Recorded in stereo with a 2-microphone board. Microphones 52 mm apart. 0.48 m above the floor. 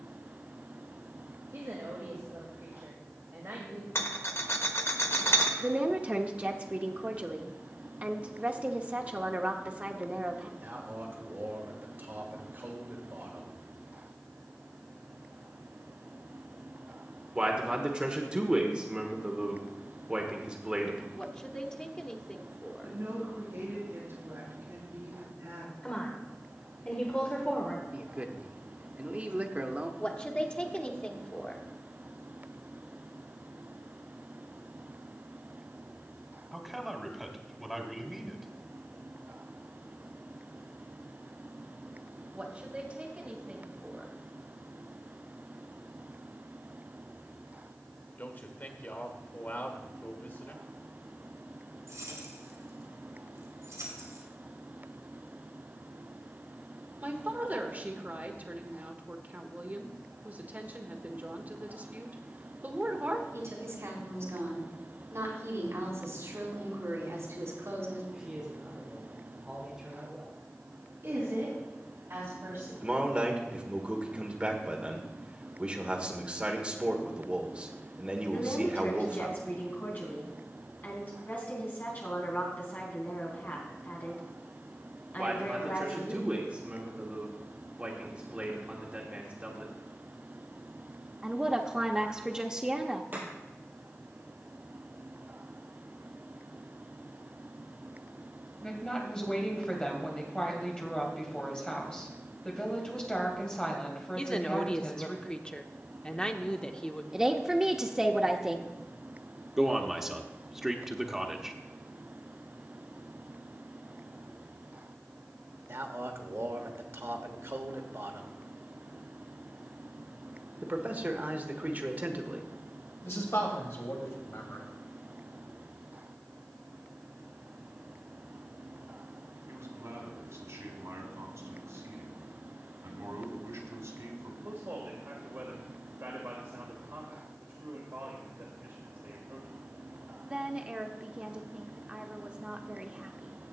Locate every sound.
1.5 s a woman speaking: 60° right (ahead or behind), 1.8 m
4.0 s a rattle: 60° left (ahead or behind), 1.3 m
5.6 s a woman speaking: 30° right (ahead or behind), 0.8 m
10.6 s a man speaking: 45° right (ahead or behind), 2.5 m
17.4 s a man speaking: 20° right (ahead or behind), 1.1 m
21.1 s a woman speaking: 20° left (ahead or behind), 0.9 m
22.8 s a woman speaking: 50° right (ahead or behind), 5 m
25.8 s a woman speaking: 20° left (ahead or behind), 1.4 m
27.9 s a man speaking: 30° right (ahead or behind), 0.9 m
30.0 s a woman speaking: 25° left (ahead or behind), 1.3 m
36.5 s a man speaking: centre (ahead or behind), 1.1 m
42.3 s a woman speaking: 25° right (ahead or behind), 2.5 m
48.2 s a man speaking: 40° left (ahead or behind), 1.6 m
51.9 s keys jangling: 75° right (ahead or behind), 3 m
57.0 s a woman speaking: 35° right (ahead or behind), 1.3 m
63.3 s a woman speaking: 60° right (ahead or behind), 4 m
68.1 s a man speaking: 5° right (ahead or behind), 5 m
71.0 s a woman speaking: 55° right (ahead or behind), 3.5 m
72.8 s a man speaking: 20° right (ahead or behind), 1.7 m
78.3 s a woman speaking: 40° left (ahead or behind), 3.5 m
85.2 s a man speaking: 25° right (ahead or behind), 1.4 m
91.2 s a woman speaking: 15° right (ahead or behind), 0.7 m
93.1 s chopping: 35° right (ahead or behind), 5.5 m
98.6 s a woman speaking: 15° left (ahead or behind), 2.5 m
104.2 s a woman speaking: 20° left (ahead or behind), 0.7 m
107.1 s a woman speaking: 10° right (ahead or behind), 0.7 m
109.6 s a man speaking: 5° right (ahead or behind), 0.8 m
115.7 s a man speaking: 55° right (ahead or behind), 1.2 m
120.6 s a man speaking: 35° right (ahead or behind), 1.3 m
123.0 s a man speaking: 65° left (ahead or behind), 3 m
129.5 s a man speaking: 70° right (ahead or behind), 3 m
134.4 s a man speaking: 55° right (ahead or behind), 1.5 m
140.2 s a woman speaking: 20° right (ahead or behind), 0.8 m